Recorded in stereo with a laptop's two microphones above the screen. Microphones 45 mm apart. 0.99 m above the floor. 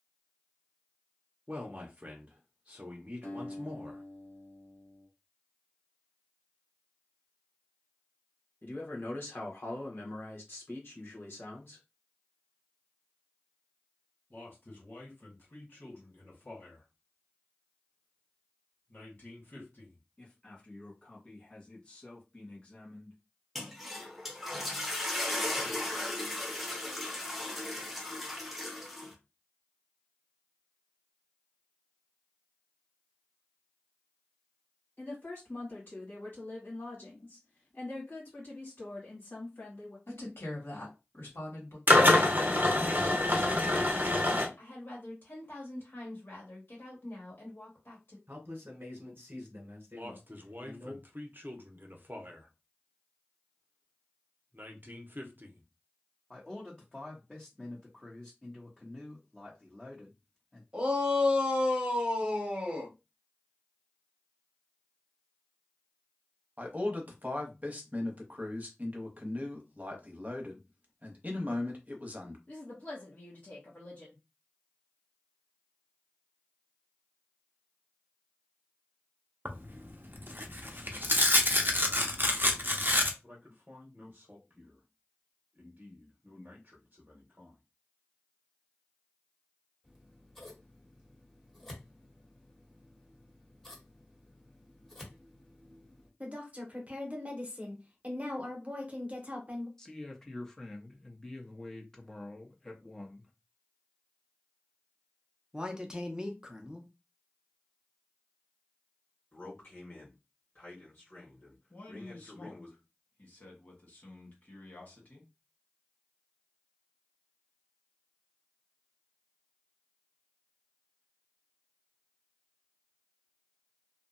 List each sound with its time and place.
1.5 s a man speaking: 25° right (ahead or behind), 0.6 m
3.2 s a guitar: 45° left (ahead or behind), 1.3 m
8.6 s a man speaking: 55° left (ahead or behind), 1.0 m
14.3 s a man speaking: 55° left (ahead or behind), 1.6 m
20.2 s a man speaking: 25° left (ahead or behind), 1.2 m
23.6 s a toilet flushing: centre (ahead or behind), 0.5 m
35.0 s a woman speaking: 50° left (ahead or behind), 1.6 m
40.1 s a woman speaking: 60° left (ahead or behind), 1.6 m
41.9 s a drill: 45° right (ahead or behind), 0.7 m
44.6 s a woman speaking: 55° left (ahead or behind), 1.6 m
48.3 s a man speaking: 50° right (ahead or behind), 0.9 m
49.9 s a man speaking: 45° right (ahead or behind), 0.7 m
56.3 s a man speaking: 5° left (ahead or behind), 0.8 m
60.7 s a shout: 25° right (ahead or behind), 0.7 m
66.6 s a man speaking: 35° right (ahead or behind), 0.9 m
72.5 s a woman speaking: 45° left (ahead or behind), 0.9 m
79.5 s tearing paper: 45° right (ahead or behind), 0.5 m
83.2 s a man speaking: 30° right (ahead or behind), 0.9 m
89.8 s scissors: 10° left (ahead or behind), 1.2 m
96.2 s a woman speaking: 30° right (ahead or behind), 0.8 m
99.8 s a man speaking: 15° left (ahead or behind), 0.7 m
105.5 s a man speaking: 15° right (ahead or behind), 0.6 m
109.3 s a man speaking: 60° left (ahead or behind), 1.3 m
111.7 s a man speaking: 40° left (ahead or behind), 1.1 m